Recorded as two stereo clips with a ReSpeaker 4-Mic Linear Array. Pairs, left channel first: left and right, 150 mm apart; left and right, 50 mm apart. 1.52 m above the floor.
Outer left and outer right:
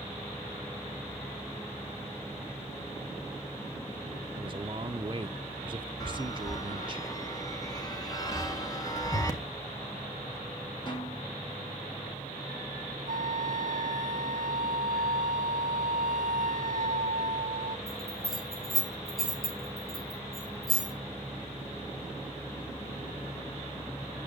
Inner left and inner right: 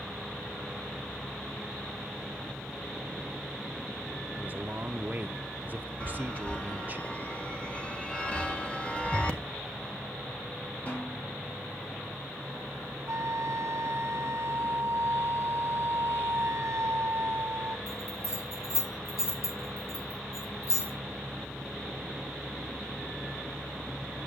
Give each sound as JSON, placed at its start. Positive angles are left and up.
{"t": 4.3, "sound": "a man speaking", "side_deg": -35, "distance_m": 0.6}
{"t": 6.0, "sound": "a chime", "side_deg": 25, "distance_m": 1.4}
{"t": 10.9, "sound": "a snare drum", "side_deg": 30, "distance_m": 2.5}
{"t": 13.1, "sound": "a flute", "side_deg": -60, "distance_m": 0.9}
{"t": 17.9, "sound": "a bell", "side_deg": 75, "distance_m": 8.5}